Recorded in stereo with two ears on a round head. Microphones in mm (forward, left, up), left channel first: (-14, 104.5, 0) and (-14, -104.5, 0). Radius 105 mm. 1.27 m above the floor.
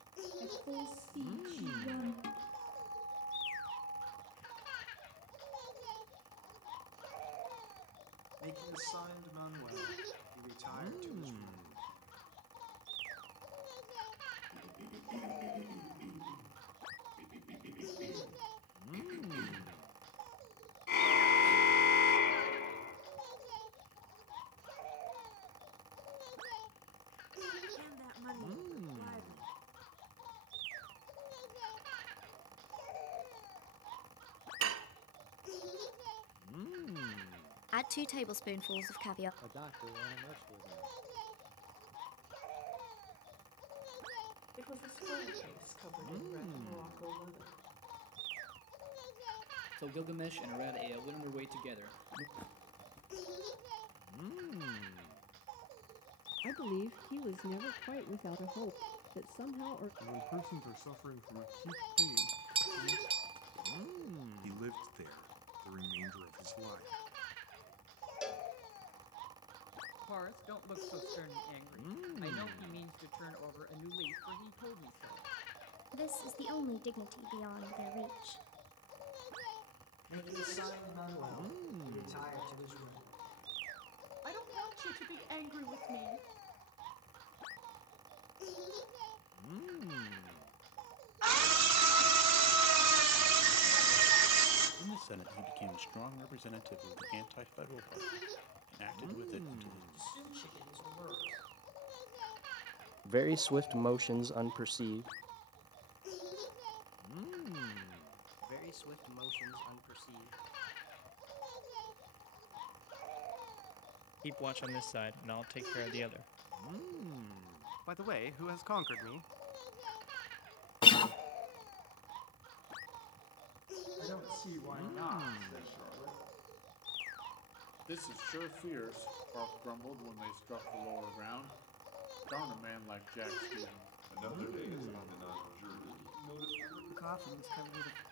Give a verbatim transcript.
At full speed, she ran. Making a sign to Manuel, he retired to his room. Add two tablespoonfuls of caviar. A doctor ran a much with me. It was a stone case covered mm. in red Morocco leather. So Gilgamesh and Arad Ea went on their way together. Mm. I believe he was never quite without a hope that somehow or when persons are suffering from acute pain, mm. he lived there the remainder of his life. Horace, don't look so stern and angry. Mm. I know he means to turn over a new leaf, for he told me so. This is the only dignity beyond their reach. Making a sign to Manuel, mm. he retired to his room. I don't want you to be angry with me. Mm. In the Senate, he became a strong representative of the anti-federal party and acted mm. with it until his stew chickens were. Very swift motions unperceived. Mm. Very swift motions unperceived. Keep watch on this side, and I'll take care of the other. Mm. By the way, who has conquered me? I don't see why mm. not, said Charlotte. This is sure fierce, Bark grumbled when they struck the lower ground. Darn a man like Jack Stephen. Another day is on the non-jury. Notice the coffin was covered with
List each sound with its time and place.
0.4 s a woman speaking: 35° right (ahead or behind), 3 m
2.2 s a guitar: 75° left (ahead or behind), 3 m
8.4 s a man speaking: 80° right, 2.5 m
14.5 s a cough: 35° right (ahead or behind), 4 m
20.9 s a car horn: 45° left (ahead or behind), 4.5 m
27.8 s a woman speaking: 55° right (ahead or behind), 1.4 m
34.6 s dishes clattering: 60° right (ahead or behind), 1.0 m
37.7 s a woman speaking: 40° left (ahead or behind), 0.5 m
39.4 s a man speaking: 20° right (ahead or behind), 0.9 m
44.6 s a woman speaking: 5° left (ahead or behind), 4.5 m
49.8 s a man speaking: 30° right (ahead or behind), 1.2 m
52.4 s a bird: 10° left (ahead or behind), 1.8 m
56.4 s a woman speaking: 35° left (ahead or behind), 0.6 m
60.0 s a man speaking: 80° left, 1.0 m
62.0 s a bell: 25° right (ahead or behind), 1.1 m
64.4 s a man speaking: 70° right (ahead or behind), 1.0 m
68.2 s a cowbell: 5° right (ahead or behind), 1.5 m
70.1 s a woman speaking: 65° left (ahead or behind), 0.9 m
75.9 s a woman speaking: 50° left (ahead or behind), 1.5 m
80.1 s a man speaking: 80° left, 4.5 m
84.2 s a woman speaking: 15° right (ahead or behind), 2 m
91.2 s a scream: 85° right, 4 m
94.8 s a man speaking: 30° left (ahead or behind), 1.1 m
99.9 s a man speaking: 20° left (ahead or behind), 7.5 m
103.0 s a man speaking: 20° right (ahead or behind), 0.5 m
108.4 s a man speaking: 70° left (ahead or behind), 1.5 m
114.2 s a man speaking: 35° left (ahead or behind), 0.6 m
117.9 s a man speaking: 75° left (ahead or behind), 0.5 m
120.8 s a guitar: 20° left (ahead or behind), 0.5 m
124.0 s a woman speaking: 20° left (ahead or behind), 9 m
127.9 s a man speaking: 15° left (ahead or behind), 3 m
134.1 s a man speaking: 30° left (ahead or behind), 8.5 m
136.9 s a woman speaking: 80° left, 1.7 m